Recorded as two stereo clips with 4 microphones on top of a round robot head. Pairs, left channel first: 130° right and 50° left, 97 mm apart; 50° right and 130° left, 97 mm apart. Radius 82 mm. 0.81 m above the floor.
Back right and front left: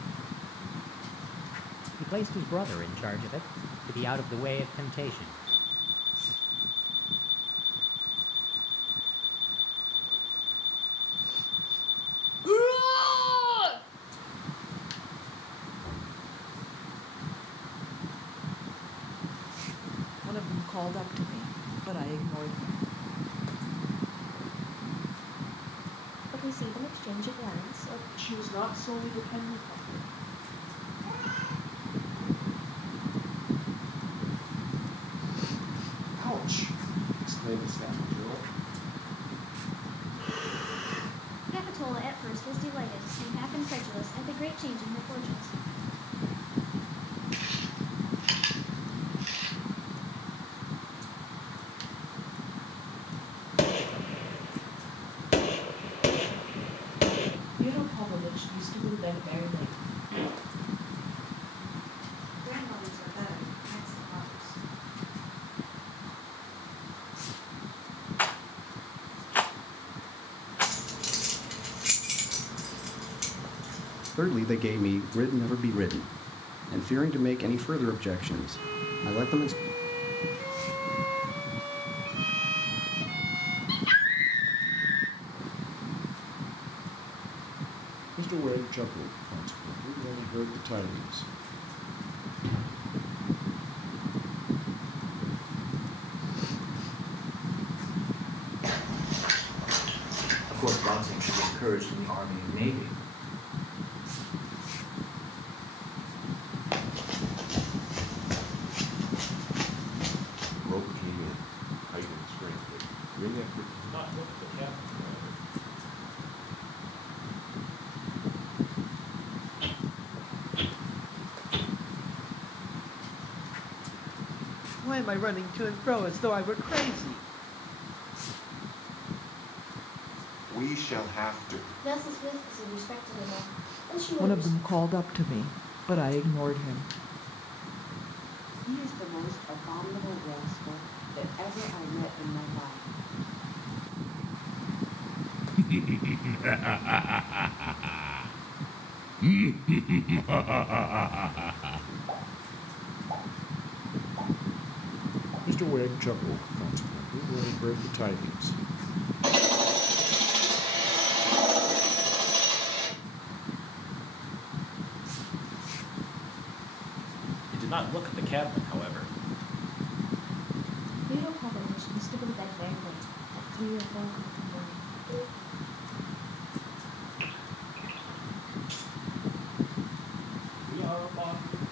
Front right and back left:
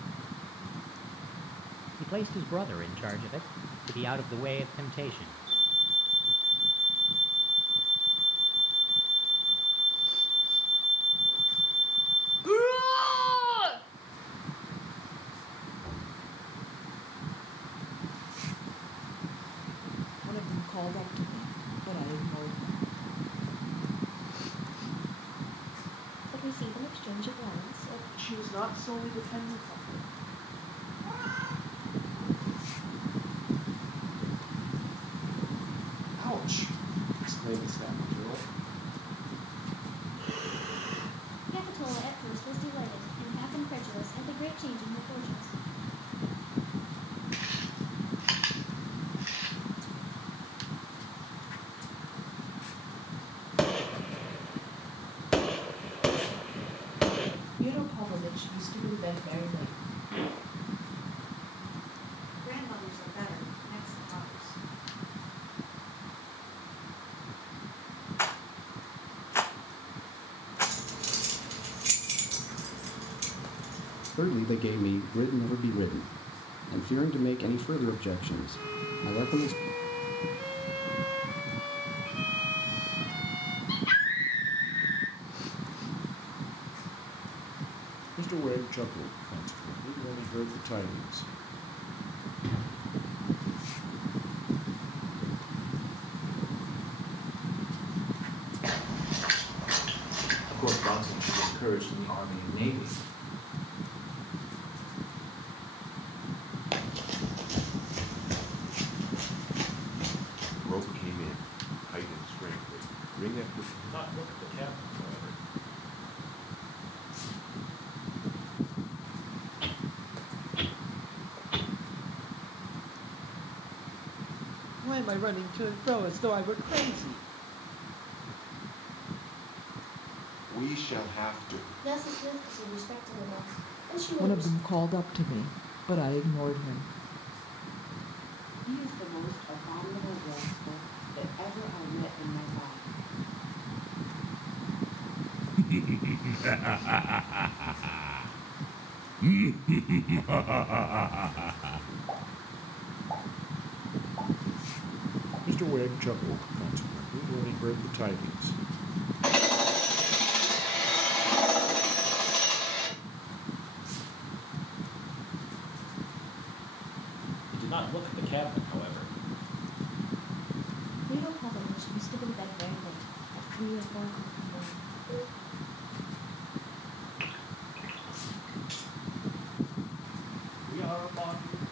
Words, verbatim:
He placed his brother in charge of it, to be out of the way of temptation. One of them called up to me, but I ignored him. But receive an exchange a glance of... She is not solely dependent on you. Ouch! Exclaimed the snapping turtle. Capitola at first was delighted and half incredulous at the great change in her fortunes. Fyodor Pavlovich used to go to bed very late. Grandmothers are better, next to mothers. Thirdly, they gave me ridden or be ridden, and fearing to make any further objections, I let them... Ins- Mister Wegg chuckled, consequently, when he heard the tidings. Of course, boxing should be encouraged in the Army and Navy. Rope came in, tight and strangely. Ring after... He did not look at the tablet, however. Why am I running to and fro as though I were crazy? We shall have to. Missus Smith is a respected enough. When she One of them called up to me, but I ignored him. He is the most abominable rascal that ever I met in my life. Mister Wegg chuckled, consequently, when he heard the tidings. He did not look at the cabman, however. Fyodor Pavlovich used to go to bed very late, at three or four o'clock in the morning. We are upon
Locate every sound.
2.0 s a man speaking: 175° right, 0.5 m
5.5 s an alarm: 80° left, 4.5 m
12.4 s a shout: 125° right, 1.2 m
15.8 s knocking: 155° right, 2.5 m
20.2 s a woman speaking: 40° right, 0.8 m
26.3 s a woman speaking: 70° right, 1.2 m
28.1 s a woman speaking: 125° right, 2 m
31.0 s a cat meowing: 70° left, 0.6 m
36.2 s a man speaking: 90° left, 2.5 m
40.2 s breathing: 135° left, 3 m
41.5 s a woman speaking: 50° right, 2.5 m
47.3 s chewing: 65° left, 2.5 m
53.6 s a gunshot: 135° right, 0.7 m
57.6 s a woman speaking: 85° left, 4 m
60.1 s a pop: 55° left, 5 m
62.5 s a woman speaking: 15° left, 3.5 m
68.2 s a rattle: 80° right, 1.0 m
70.6 s keys jangling: 135° left, 3.5 m
74.2 s a man speaking: 35° right, 0.9 m
78.5 s a violin: 50° left, 4 m
83.7 s a scream: 105° right, 2.5 m
88.2 s a man speaking: 5° left, 1.2 m
92.4 s an explosion: 50° left, 5.5 m
98.6 s a splash: 60° left, 3.5 m
100.5 s a man speaking: 10° right, 2.5 m
106.7 s running footsteps: 115° left, 1.0 m; by 110.5 s 140° left, 4 m
110.6 s a man speaking: 30° left, 1.1 m
113.7 s a man speaking: 30° left, 3.5 m
119.6 s a whoosh: 55° left, 5.5 m
124.8 s a man speaking: 150° left, 0.8 m
126.7 s a whoosh: 145° left, 0.5 m
130.5 s a man speaking: 70° right, 2.0 m
131.8 s a woman speaking: 150° left, 3.5 m
134.2 s a woman speaking: 65° right, 0.5 m
138.7 s a woman speaking: 80° right, 1.8 m
145.6 s laughter: 110° left, 0.5 m
152.1 s a pop: 50° left, 4.5 m
155.5 s a man speaking: 175° right, 0.8 m
159.2 s hammering: 35° left, 5.5 m
167.5 s a man speaking: 45° right, 1.7 m
171.1 s a woman speaking: straight ahead, 1.6 m
175.1 s a cowbell: 60° left, 2.5 m
177.2 s a gasp: 55° left, 3.5 m
178.7 s keys jangling: 40° left, 4.5 m
180.6 s a man speaking: 30° left, 4 m